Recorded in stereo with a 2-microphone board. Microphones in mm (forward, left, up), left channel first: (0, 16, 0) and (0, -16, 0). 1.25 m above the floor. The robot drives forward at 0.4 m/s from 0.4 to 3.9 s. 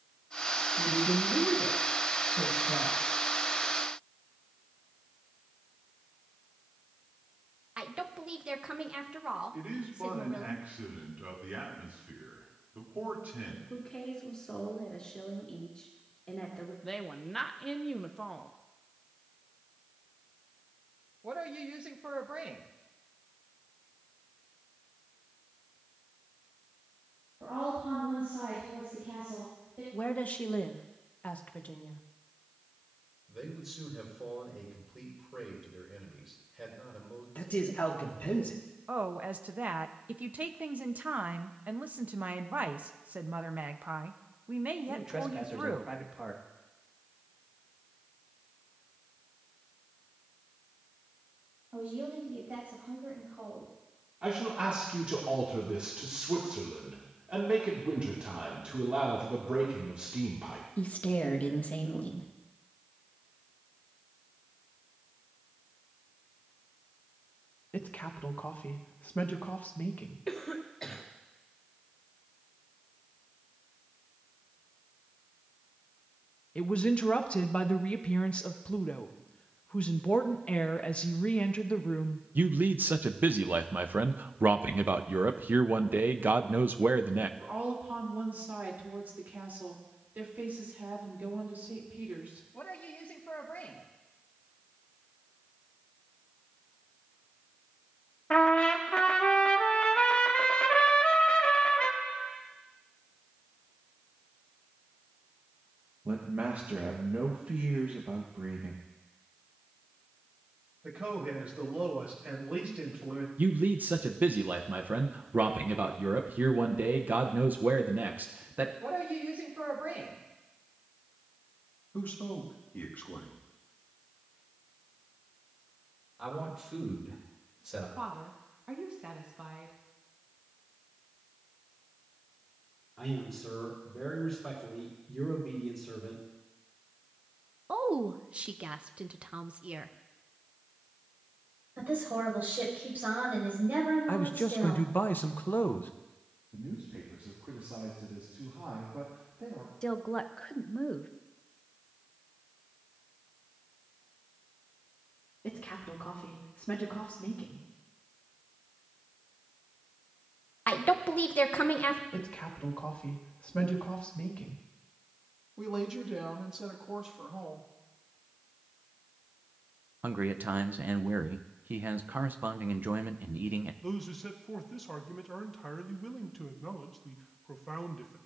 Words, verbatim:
You need a little bit towards the back. I don't believe they're coming after all. It is but an Marilla. accident of the atmosphere. The poor tin. Bouquets were sold at a shilling each, and at the They were not in uniform. What are you using for a brain? We're all upon one side towards the castle. Where does she live? Asked Virginia. They would soon have fallen a complete prey to their enemies, had not a most... That is how compense it. Oh, as to that, if you take things in time and listen to my advice, said Mother Magpie, we may yet pull you through. In private part. I was yielding to the attacks of hunger and cold. I shall ask you to alter this to Switzerland, and make it winter time to allow for the breaking of steam pipe. He stared insanely. It's capital coffee. Smedjakov's making. It was interrupted by the reappearance of Pluto, whose important air as he re-entered the room. You lead such a busy life, my friend, romping about Europe, here one day, God knows where the next. We're all upon one side towards the castle. Their faces have and go unto Saint Peter's. What are you using for a brain? Let master have no fears about breathing. The Kohen is the lowest and least influential. You lead such a busy life, my friend, romping about Europe, here one day, God knows where the next. That what are you using for a brain? Who spoke? He exclaimed. I want food, said I. Father, are you satisfied? I am, sir, very respectfully, your obedient servant. Oh, she gasped into Tom's ear. But this horrible ship keeps on and is never a moment I was just still. going to buy some clothes. The newspapers have criticized it as too high, but they are... Still Gluck couldn't move. It's capital coffee. Smedjakov's making. I don't believe they're coming after... It's capital coffee. Smedjakov's making. We laid you down and set a course for home. Hungry at times and weary, he has corresponding enjoyment in eating. Those who set forth this argument are entirely willing to acknowledge the profound effect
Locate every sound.
0.8 s a woman speaking: centre (ahead or behind), 6 m
7.8 s a woman speaking: 30° right (ahead or behind), 1.0 m
9.5 s a man speaking: 60° right (ahead or behind), 3 m
13.7 s a woman speaking: 30° left (ahead or behind), 2 m
16.8 s a woman speaking: 10° left (ahead or behind), 0.6 m
21.2 s a woman speaking: 35° right (ahead or behind), 1.1 m
27.4 s a woman speaking: 80° right, 7 m
29.9 s a woman speaking: 55° left (ahead or behind), 1.1 m
33.3 s a man speaking: 10° right (ahead or behind), 5 m
37.4 s a man speaking: 70° left (ahead or behind), 1.6 m
38.9 s a woman speaking: 55° right (ahead or behind), 0.8 m
44.9 s a man speaking: 20° right (ahead or behind), 1.7 m
51.7 s a woman speaking: 60° right (ahead or behind), 7.5 m
54.2 s a man speaking: 35° right (ahead or behind), 2 m
60.8 s a woman speaking: 55° left (ahead or behind), 1.5 m
67.7 s a woman speaking: 70° left (ahead or behind), 1.2 m
70.3 s a cough: 15° left (ahead or behind), 2.5 m
76.5 s a woman speaking: 40° left (ahead or behind), 0.9 m
82.3 s a man speaking: 80° right, 0.7 m
87.4 s a woman speaking: 70° right (ahead or behind), 3.5 m
92.5 s a woman speaking: 65° left (ahead or behind), 1.9 m
98.3 s a trumpet: 30° left (ahead or behind), 1.1 m
106.0 s a man speaking: 70° right (ahead or behind), 1.2 m
110.8 s a man speaking: 50° right (ahead or behind), 6 m
113.4 s a man speaking: 65° right (ahead or behind), 0.7 m
118.8 s a woman speaking: 80° right, 3.5 m
121.9 s a man speaking: 70° left (ahead or behind), 1.8 m
126.2 s a man speaking: 20° right (ahead or behind), 5 m
128.0 s a woman speaking: 35° right (ahead or behind), 1.3 m
133.0 s a man speaking: 5° right (ahead or behind), 3.5 m
137.7 s a woman speaking: 35° right (ahead or behind), 0.6 m
141.8 s a woman speaking: 75° right (ahead or behind), 6 m
144.1 s a man speaking: 85° left, 0.8 m
146.5 s a man speaking: 80° right, 2.5 m
149.8 s a woman speaking: 20° left (ahead or behind), 0.7 m
155.4 s a woman speaking: 50° left (ahead or behind), 2.5 m
160.7 s a woman speaking: 75° left (ahead or behind), 0.9 m
162.1 s a woman speaking: 50° left (ahead or behind), 2 m
165.6 s a woman speaking: 20° right (ahead or behind), 2 m
170.0 s a man speaking: 75° right (ahead or behind), 0.6 m
173.8 s a man speaking: centre (ahead or behind), 1.2 m